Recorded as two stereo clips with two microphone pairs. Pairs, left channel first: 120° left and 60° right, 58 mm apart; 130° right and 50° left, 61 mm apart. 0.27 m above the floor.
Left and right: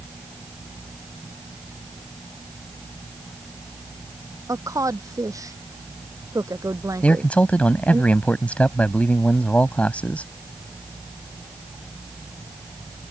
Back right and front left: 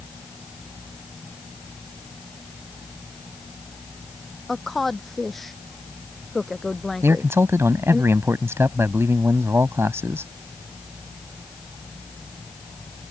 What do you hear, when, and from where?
4.5 s a woman speaking: 45° right
7.0 s a man speaking: 65° left